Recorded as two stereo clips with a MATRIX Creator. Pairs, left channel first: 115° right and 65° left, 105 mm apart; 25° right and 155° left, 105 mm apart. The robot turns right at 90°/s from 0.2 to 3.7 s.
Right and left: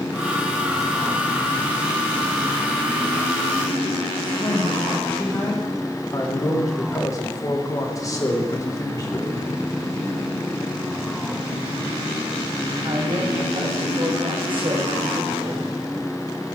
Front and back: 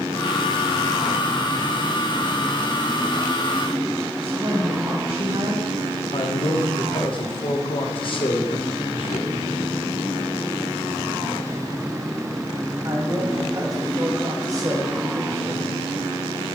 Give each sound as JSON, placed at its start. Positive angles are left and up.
{"t": 4.2, "sound": "a woman speaking", "azimuth_deg": -160, "distance_m": 1.9}
{"t": 6.1, "sound": "a man speaking", "azimuth_deg": -55, "distance_m": 1.6}
{"t": 12.8, "sound": "a man speaking", "azimuth_deg": 100, "distance_m": 2.5}